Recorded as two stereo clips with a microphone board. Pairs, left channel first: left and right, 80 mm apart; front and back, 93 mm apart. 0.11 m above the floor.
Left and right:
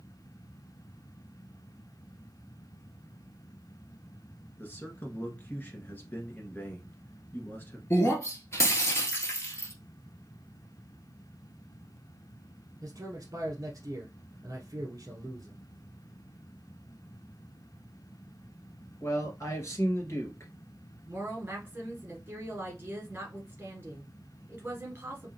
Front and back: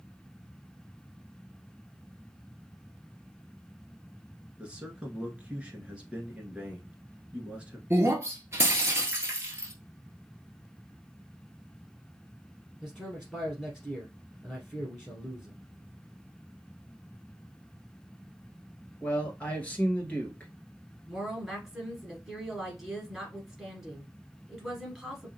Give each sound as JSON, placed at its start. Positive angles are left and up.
{"t": 4.6, "sound": "a man speaking", "azimuth_deg": 120, "distance_m": 1.2}
{"t": 7.9, "sound": "breaking glass", "azimuth_deg": 125, "distance_m": 1.1}
{"t": 12.8, "sound": "a man speaking", "azimuth_deg": -90, "distance_m": 1.4}
{"t": 19.0, "sound": "a man speaking", "azimuth_deg": 65, "distance_m": 1.8}
{"t": 21.1, "sound": "a woman speaking", "azimuth_deg": -100, "distance_m": 1.7}